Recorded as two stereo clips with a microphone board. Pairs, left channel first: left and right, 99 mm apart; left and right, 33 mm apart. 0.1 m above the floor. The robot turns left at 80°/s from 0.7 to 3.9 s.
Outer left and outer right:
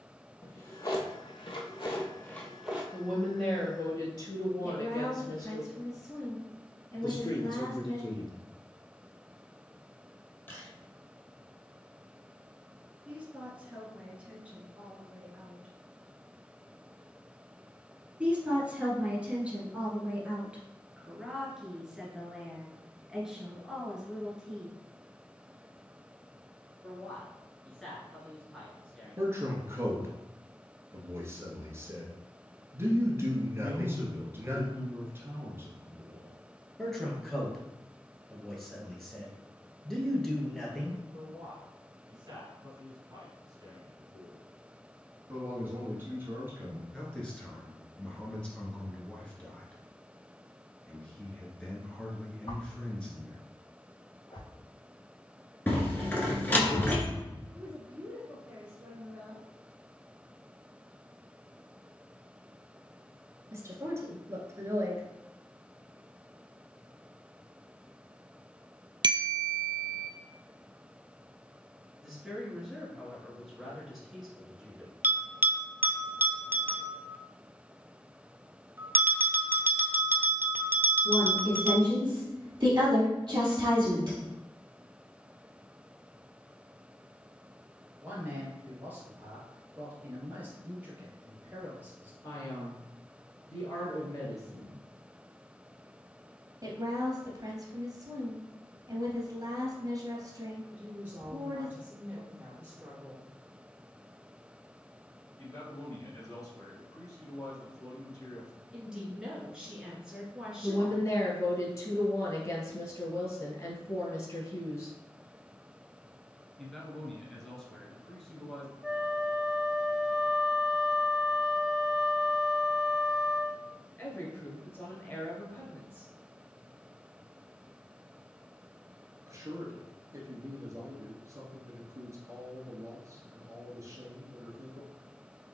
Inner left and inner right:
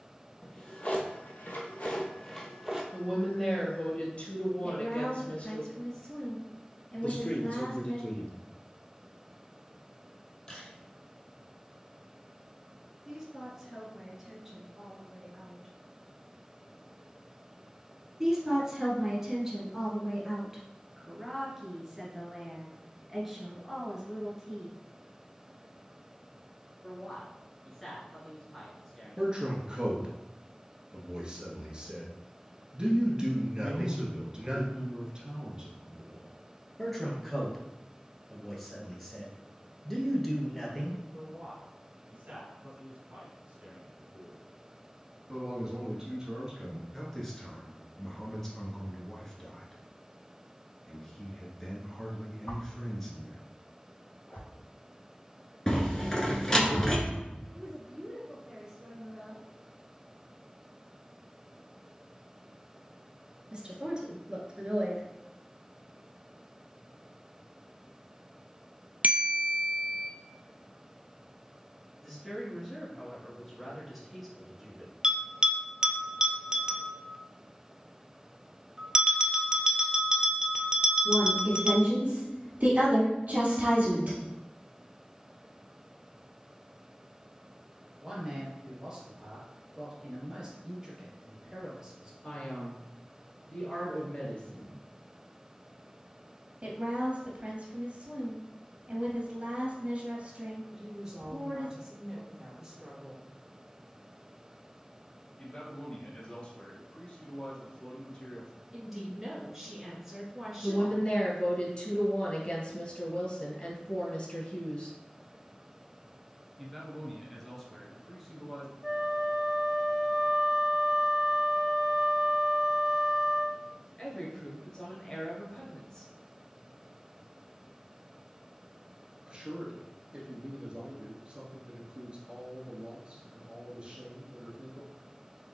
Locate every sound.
0.4 s a drawer: 30° left (ahead or behind), 1.1 m; by 2.8 s 20° right (ahead or behind), 1.1 m
2.9 s a woman speaking: 165° right, 1.9 m; by 5.6 s 120° left, 1.9 m
4.6 s a woman speaking: 30° left (ahead or behind), 1.8 m
7.0 s a man speaking: 50° left (ahead or behind), 1.6 m
10.5 s a camera shutter: 20° left (ahead or behind), 1.5 m
13.1 s a woman speaking: 10° right (ahead or behind), 1.5 m
18.2 s a woman speaking: 10° right (ahead or behind), 1.4 m
21.0 s a woman speaking: 5° right (ahead or behind), 1.4 m
26.8 s a man speaking: 5° left (ahead or behind), 1.6 m
29.2 s a man speaking: 30° right (ahead or behind), 1.3 m
33.6 s a man speaking: 25° right (ahead or behind), 1.3 m
36.8 s a man speaking: 5° left (ahead or behind), 1.4 m
41.1 s a man speaking: 40° right (ahead or behind), 1.9 m
45.3 s a man speaking: 20° right (ahead or behind), 2.0 m
46.9 s a man speaking: 10° left (ahead or behind), 1.4 m
52.5 s a whoosh: 55° left (ahead or behind), 1.0 m
55.7 s a door slam: 20° left (ahead or behind), 1.3 m
57.5 s a woman speaking: 15° right (ahead or behind), 2.5 m
63.5 s a woman speaking: 30° right (ahead or behind), 1.2 m
69.0 s a bell: 55° right (ahead or behind), 0.5 m
72.0 s a woman speaking: 5° right (ahead or behind), 1.6 m
75.0 s a bell: 20° right (ahead or behind), 0.6 m
81.0 s a woman speaking: 40° right (ahead or behind), 1.7 m
88.0 s a man speaking: 20° right (ahead or behind), 2 m
92.2 s a man speaking: 35° left (ahead or behind), 1.9 m
96.6 s a woman speaking: 40° right (ahead or behind), 1.6 m
100.7 s a woman speaking: 15° right (ahead or behind), 2.5 m
105.4 s a man speaking: 40° left (ahead or behind), 2.0 m
108.7 s a woman speaking: 5° right (ahead or behind), 1.4 m
110.6 s a woman speaking: 35° left (ahead or behind), 1.8 m
116.6 s a man speaking: 5° left (ahead or behind), 1.6 m
118.8 s a flute: 5° right (ahead or behind), 0.6 m
124.0 s a woman speaking: 25° left (ahead or behind), 1.8 m
129.3 s a man speaking: 35° right (ahead or behind), 1.3 m